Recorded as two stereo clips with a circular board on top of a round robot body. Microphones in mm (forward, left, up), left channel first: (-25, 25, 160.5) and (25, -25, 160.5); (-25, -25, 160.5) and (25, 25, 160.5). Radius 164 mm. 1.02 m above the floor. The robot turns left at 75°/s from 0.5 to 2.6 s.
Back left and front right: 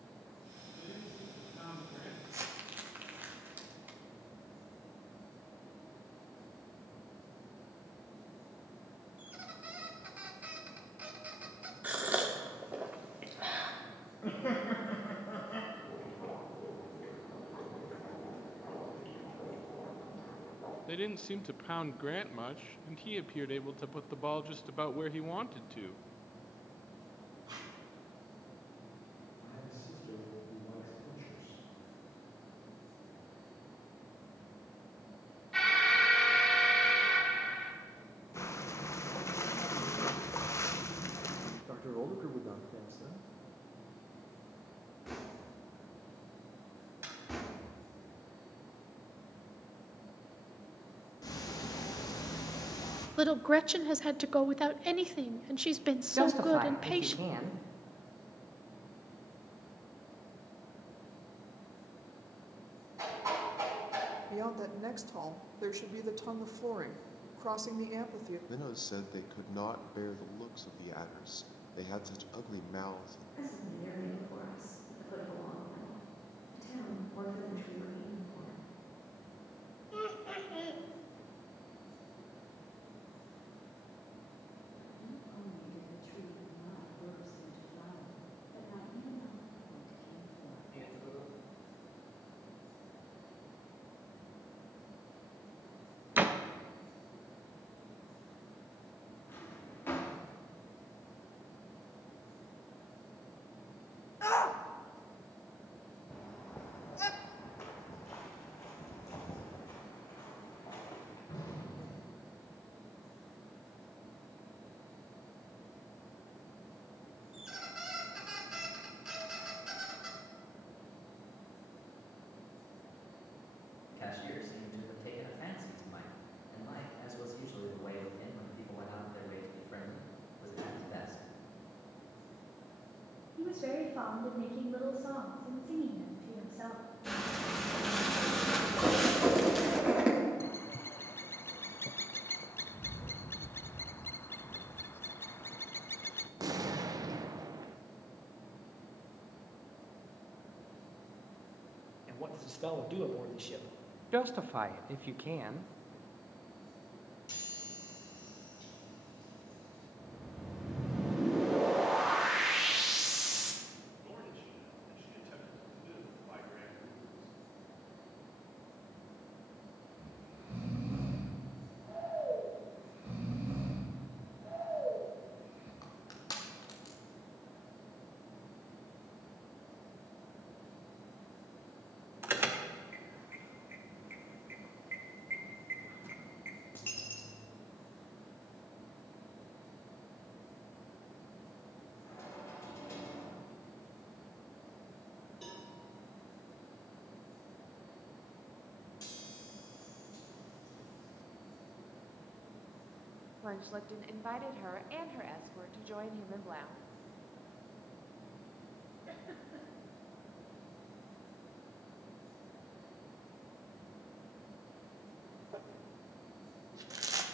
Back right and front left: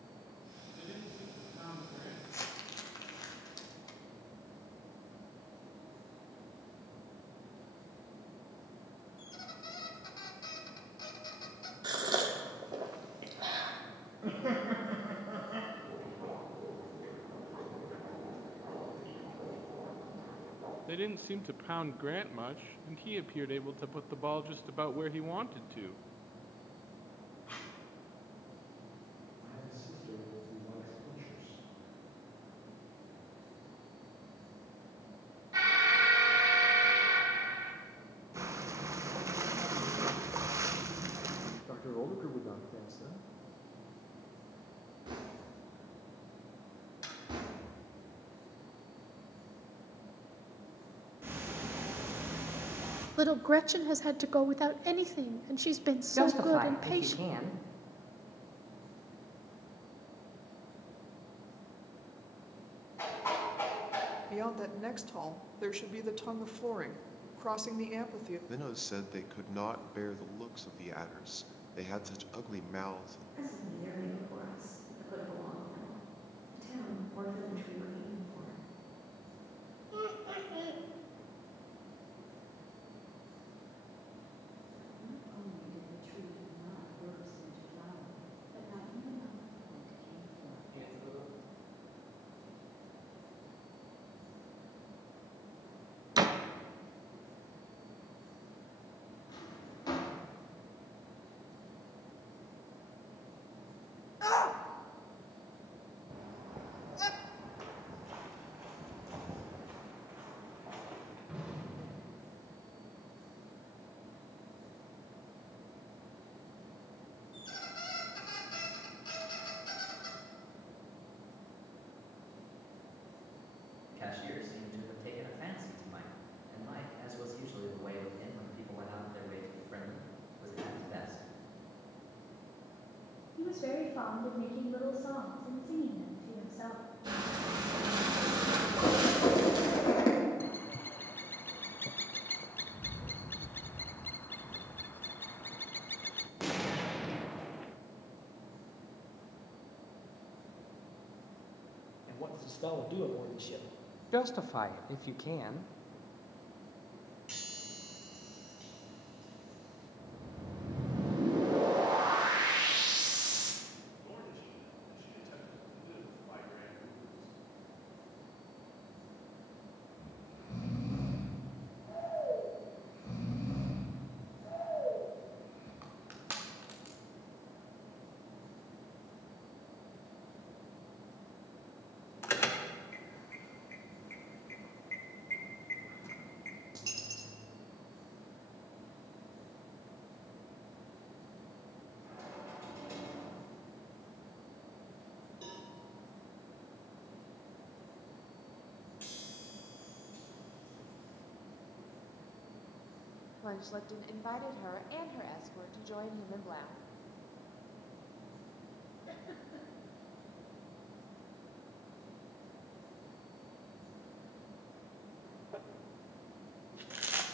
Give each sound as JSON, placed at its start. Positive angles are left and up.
{"t": 0.8, "sound": "a man speaking", "azimuth_deg": 135, "distance_m": 8.0}
{"t": 2.2, "sound": "crumpling", "azimuth_deg": -80, "distance_m": 1.9}
{"t": 9.2, "sound": "a squeak", "azimuth_deg": -115, "distance_m": 0.7}
{"t": 11.8, "sound": "a gasp", "azimuth_deg": 25, "distance_m": 1.3}
{"t": 14.2, "sound": "laughter", "azimuth_deg": 80, "distance_m": 2.5}
{"t": 15.7, "sound": "boiling", "azimuth_deg": 65, "distance_m": 8.0}
{"t": 20.9, "sound": "a man speaking", "azimuth_deg": 75, "distance_m": 0.6}
{"t": 27.5, "sound": "tape being pulled", "azimuth_deg": -70, "distance_m": 1.2}
{"t": 29.4, "sound": "a man speaking", "azimuth_deg": 95, "distance_m": 8.5}
{"t": 35.5, "sound": "an alarm", "azimuth_deg": 55, "distance_m": 3.0}
{"t": 38.3, "sound": "breathing", "azimuth_deg": 90, "distance_m": 0.7}
{"t": 41.7, "sound": "a man speaking", "azimuth_deg": -95, "distance_m": 1.1}
{"t": 45.1, "sound": "knocking", "azimuth_deg": 45, "distance_m": 1.8}
{"t": 47.0, "sound": "a snare drum", "azimuth_deg": -100, "distance_m": 2.5}
{"t": 51.2, "sound": "ticking", "azimuth_deg": 105, "distance_m": 1.2}
{"t": 53.2, "sound": "a woman speaking", "azimuth_deg": 30, "distance_m": 0.6}
{"t": 56.2, "sound": "a man speaking", "azimuth_deg": 0, "distance_m": 1.4}
{"t": 63.0, "sound": "a whoosh", "azimuth_deg": -80, "distance_m": 7.0}
{"t": 64.3, "sound": "a woman speaking", "azimuth_deg": -35, "distance_m": 1.1}
{"t": 68.5, "sound": "a man speaking", "azimuth_deg": 135, "distance_m": 0.6}
{"t": 73.3, "sound": "a woman speaking", "azimuth_deg": 95, "distance_m": 4.5}
{"t": 79.9, "sound": "laughter", "azimuth_deg": 60, "distance_m": 2.5}
{"t": 84.8, "sound": "a woman speaking", "azimuth_deg": 95, "distance_m": 2.0}
{"t": 90.7, "sound": "a man speaking", "azimuth_deg": 75, "distance_m": 4.0}
{"t": 96.2, "sound": "a door slam", "azimuth_deg": 20, "distance_m": 1.0}
{"t": 99.3, "sound": "a drawer", "azimuth_deg": -165, "distance_m": 0.8}
{"t": 104.2, "sound": "a shout", "azimuth_deg": -175, "distance_m": 1.1}
{"t": 106.1, "sound": "footsteps", "azimuth_deg": 55, "distance_m": 1.6}
{"t": 111.3, "sound": "an explosion", "azimuth_deg": 120, "distance_m": 6.0}
{"t": 117.3, "sound": "a squeak", "azimuth_deg": -125, "distance_m": 1.9}
{"t": 123.9, "sound": "a man speaking", "azimuth_deg": 90, "distance_m": 6.5}
{"t": 130.6, "sound": "a thud", "azimuth_deg": -55, "distance_m": 9.5}
{"t": 133.4, "sound": "a woman speaking", "azimuth_deg": -105, "distance_m": 2.5}
{"t": 137.0, "sound": "breathing", "azimuth_deg": 50, "distance_m": 3.0}
{"t": 138.8, "sound": "writing", "azimuth_deg": -120, "distance_m": 3.5}
{"t": 140.4, "sound": "a bird", "azimuth_deg": 175, "distance_m": 0.5}
{"t": 146.4, "sound": "an explosion", "azimuth_deg": -45, "distance_m": 0.9}
{"t": 152.1, "sound": "a man speaking", "azimuth_deg": -125, "distance_m": 1.8}
{"t": 154.1, "sound": "a man speaking", "azimuth_deg": -105, "distance_m": 0.7}
{"t": 157.3, "sound": "a chime", "azimuth_deg": 120, "distance_m": 2.5}
{"t": 160.0, "sound": "a whoosh", "azimuth_deg": 40, "distance_m": 3.0}
{"t": 164.0, "sound": "a man speaking", "azimuth_deg": -110, "distance_m": 7.5}
{"t": 170.0, "sound": "snoring", "azimuth_deg": -100, "distance_m": 5.0}
{"t": 175.8, "sound": "crushing", "azimuth_deg": 105, "distance_m": 0.6}
{"t": 182.2, "sound": "an alarm", "azimuth_deg": -95, "distance_m": 2.0}
{"t": 186.8, "sound": "a dropped coin", "azimuth_deg": 75, "distance_m": 0.6}
{"t": 192.0, "sound": "knocking", "azimuth_deg": 90, "distance_m": 7.0}
{"t": 195.4, "sound": "a cowbell", "azimuth_deg": 50, "distance_m": 5.5}
{"t": 199.0, "sound": "a chime", "azimuth_deg": 160, "distance_m": 3.0}
{"t": 203.4, "sound": "a woman speaking", "azimuth_deg": -110, "distance_m": 1.1}
{"t": 209.1, "sound": "a giggle", "azimuth_deg": -105, "distance_m": 1.0}
{"t": 215.5, "sound": "crumpling", "azimuth_deg": -15, "distance_m": 1.5}